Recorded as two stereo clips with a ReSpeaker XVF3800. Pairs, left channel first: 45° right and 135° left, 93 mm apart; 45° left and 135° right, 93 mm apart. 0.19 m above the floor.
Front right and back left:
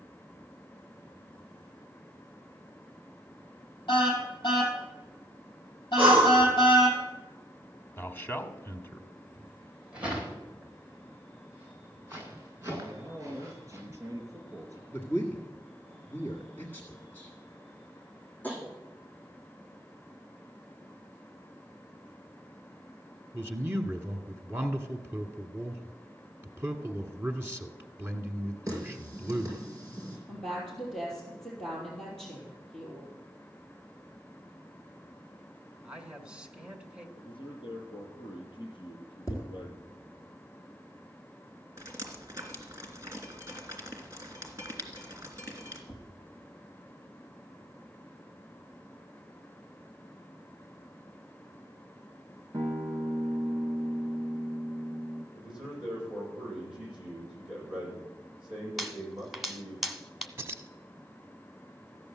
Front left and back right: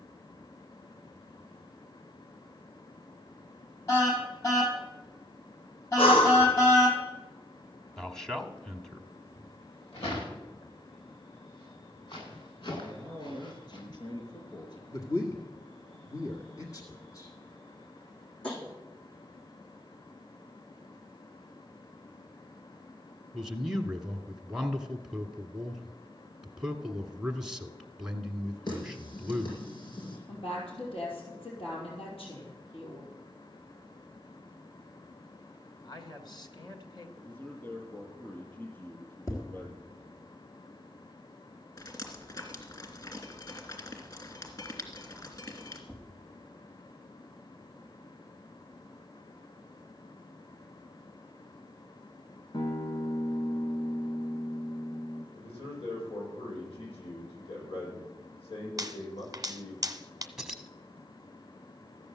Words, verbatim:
Thou shalt enter. But we, we are experts. It was a new river with wonderful purple water, the purple of river silt blending with ocean blue. Come back to the desk and sit down in that chair, he ordered. I have scant paper. Reserve therefore hurry G G to the right. Saying that they must leave.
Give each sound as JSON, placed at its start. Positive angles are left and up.
{"t": 3.9, "sound": "a car horn", "azimuth_deg": -10, "distance_m": 4.0}
{"t": 6.0, "sound": "breathing", "azimuth_deg": 55, "distance_m": 4.0}
{"t": 8.0, "sound": "a man speaking", "azimuth_deg": -30, "distance_m": 1.1}
{"t": 9.3, "sound": "footsteps", "azimuth_deg": 55, "distance_m": 8.0}
{"t": 12.8, "sound": "a man speaking", "azimuth_deg": 75, "distance_m": 5.5}
{"t": 14.9, "sound": "a man speaking", "azimuth_deg": 15, "distance_m": 1.6}
{"t": 18.4, "sound": "tapping", "azimuth_deg": 25, "distance_m": 9.0}
{"t": 23.3, "sound": "a man speaking", "azimuth_deg": 135, "distance_m": 1.4}
{"t": 28.7, "sound": "a running tap", "azimuth_deg": 75, "distance_m": 5.5}
{"t": 30.3, "sound": "a woman speaking", "azimuth_deg": 40, "distance_m": 4.5}
{"t": 35.8, "sound": "a man speaking", "azimuth_deg": 60, "distance_m": 1.9}
{"t": 37.2, "sound": "a man speaking", "azimuth_deg": -20, "distance_m": 4.0}
{"t": 39.3, "sound": "tapping", "azimuth_deg": 5, "distance_m": 3.0}
{"t": 41.8, "sound": "dripping", "azimuth_deg": 85, "distance_m": 2.5}
{"t": 45.9, "sound": "tapping", "azimuth_deg": -10, "distance_m": 5.5}
{"t": 52.5, "sound": "a guitar", "azimuth_deg": 80, "distance_m": 2.5}
{"t": 55.4, "sound": "a man speaking", "azimuth_deg": 55, "distance_m": 9.0}
{"t": 58.8, "sound": "a pop", "azimuth_deg": -140, "distance_m": 0.9}
{"t": 60.4, "sound": "keys jangling", "azimuth_deg": 140, "distance_m": 0.9}